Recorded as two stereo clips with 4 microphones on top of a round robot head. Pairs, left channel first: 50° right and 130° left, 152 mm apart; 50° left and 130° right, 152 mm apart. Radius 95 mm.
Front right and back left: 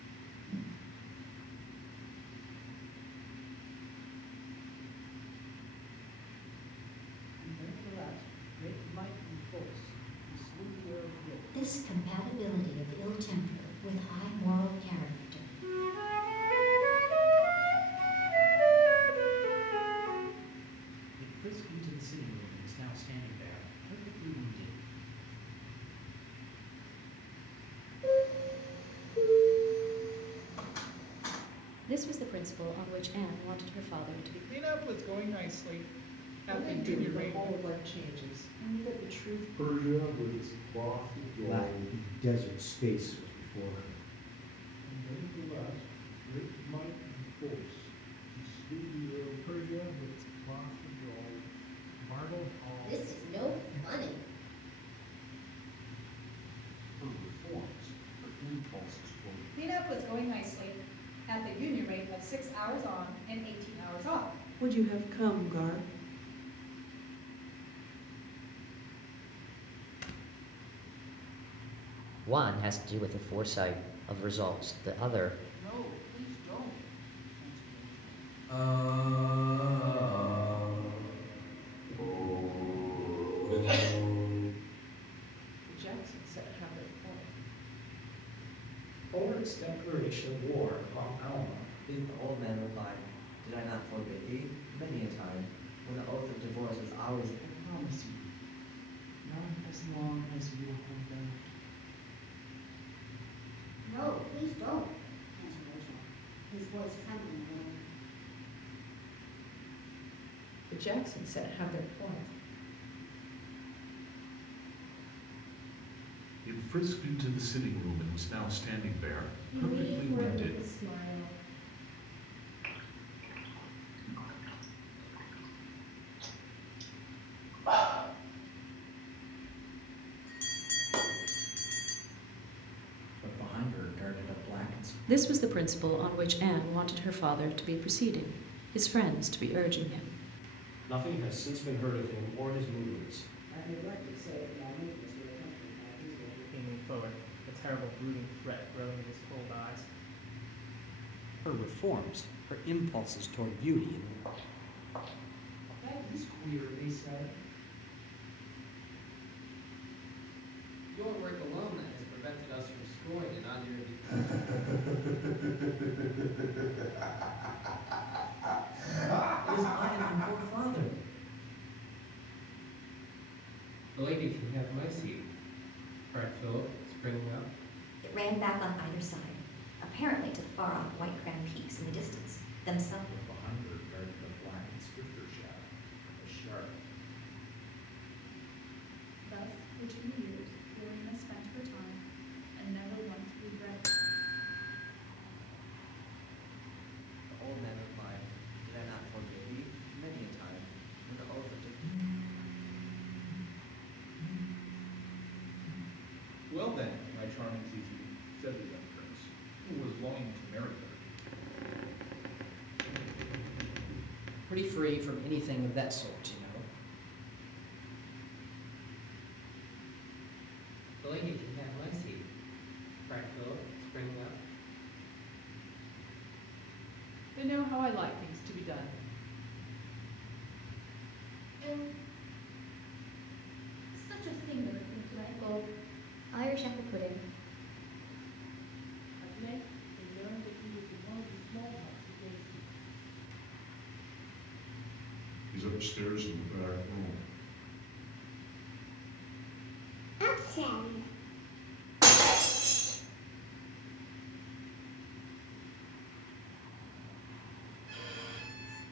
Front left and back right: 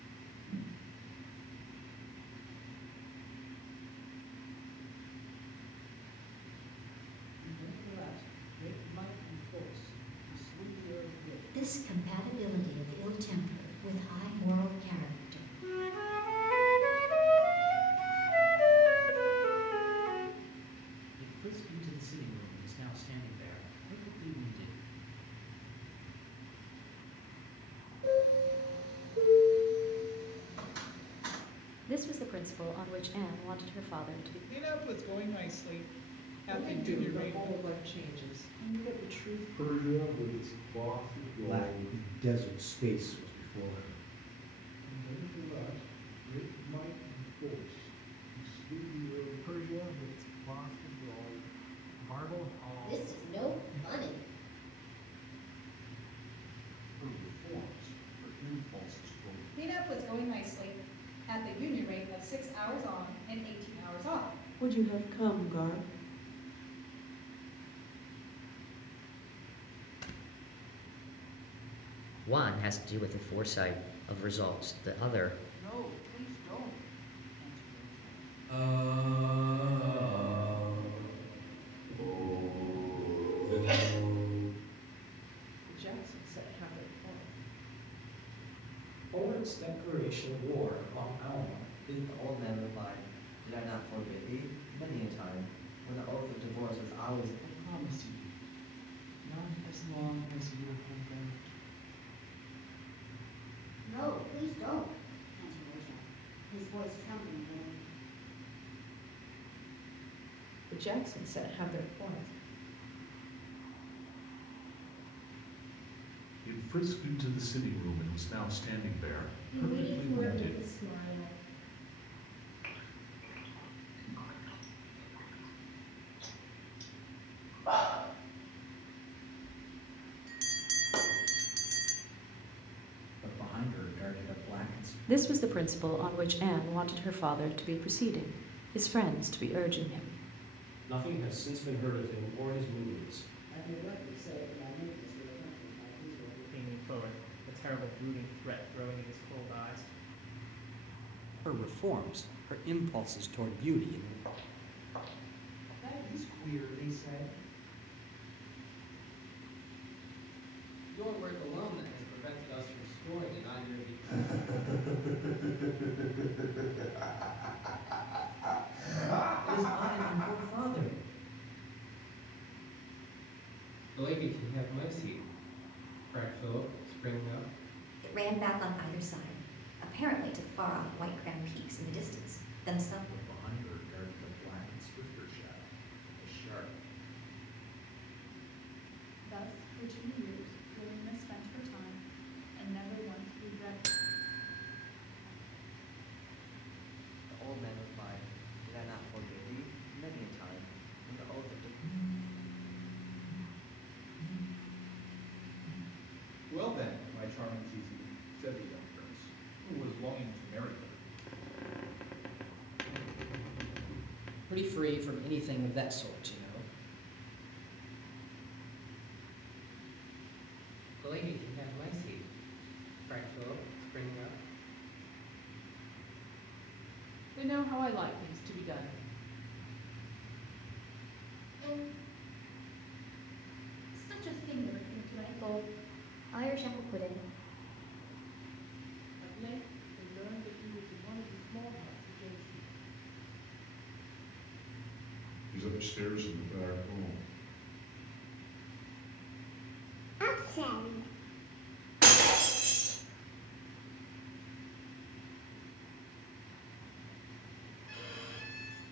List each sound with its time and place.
0.5 s a thud: straight behind, 1.4 m
7.4 s a man speaking: 130° right, 1.5 m
11.5 s a woman speaking: 110° right, 1.8 m
15.6 s a flute: 140° left, 1.0 m
21.2 s a man speaking: 175° left, 1.1 m
28.0 s a chime: 120° right, 2.5 m
31.9 s a woman speaking: 150° left, 0.7 m
34.5 s a woman speaking: 90° left, 1.0 m
36.5 s a woman speaking: straight behind, 1.6 m
39.6 s a man speaking: 170° left, 1.9 m
41.5 s a man speaking: 95° right, 0.8 m
44.8 s a man speaking: 115° right, 2.5 m
49.4 s a man speaking: 50° right, 0.9 m
52.8 s a woman speaking: 95° left, 3.5 m
57.0 s a man speaking: 160° right, 2 m
59.6 s a woman speaking: 165° left, 2.5 m
64.6 s a woman speaking: 105° left, 0.9 m
70.0 s snoring: 15° right, 0.5 m
72.3 s a man speaking: 70° left, 0.5 m
75.5 s a woman speaking: 135° left, 1.4 m
78.5 s singing: 115° right, 0.7 m
83.5 s a sneeze: 175° right, 1.3 m
85.7 s a woman speaking: 175° left, 1.5 m
89.1 s a man speaking: 100° right, 2 m
92.1 s a man speaking: 145° left, 3.5 m
97.4 s a woman speaking: 175° left, 2 m
103.8 s a woman speaking: 110° left, 3 m
110.7 s a woman speaking: 80° right, 1.3 m
116.5 s a man speaking: 115° left, 1.3 m
119.5 s a woman speaking: 90° left, 1.9 m
122.6 s a gasp: 150° left, 3 m
129.4 s a bell: 125° right, 0.8 m
130.9 s chopping: 105° left, 1.5 m
133.2 s a man speaking: 150° left, 3.5 m
135.1 s a woman speaking: 150° left, 0.6 m
140.9 s a man speaking: 135° right, 3 m
143.5 s a man speaking: 95° left, 2.5 m
146.5 s a man speaking: 175° right, 0.7 m
151.4 s a man speaking: 90° right, 0.5 m
154.2 s footsteps: 170° right, 2.5 m; by 155.7 s 115° right, 2.5 m
155.8 s a woman speaking: 130° left, 3.5 m
160.9 s a man speaking: 115° left, 2.5 m
164.0 s laughter: 140° left, 1.6 m
169.4 s a man speaking: 130° left, 3.5 m
174.0 s a man speaking: 105° left, 3 m
178.0 s a woman speaking: 100° right, 1.8 m
183.1 s a man speaking: 130° right, 3 m
189.2 s a woman speaking: 135° left, 1.4 m
193.8 s a buzzer: 115° right, 0.5 m
197.3 s a man speaking: 145° left, 1.2 m
201.8 s a phone buzzing: 125° left, 3.5 m
206.5 s a man speaking: 155° left, 2.5 m
211.2 s a squeak: 130° left, 0.5 m
214.5 s a man speaking: 175° left, 1.1 m
221.0 s a man speaking: 105° right, 2.5 m
227.4 s a woman speaking: 165° left, 0.9 m
231.6 s a violin: 165° left, 1.7 m
233.9 s a woman speaking: 135° left, 3 m
235.4 s a woman speaking: 150° left, 0.8 m
239.2 s a woman speaking: 75° right, 1.1 m
245.5 s a man speaking: 145° left, 3.5 m
250.2 s a child speaking: 25° right, 0.5 m
252.0 s breaking glass: 160° right, 1.0 m
257.9 s a violin: 130° left, 1.5 m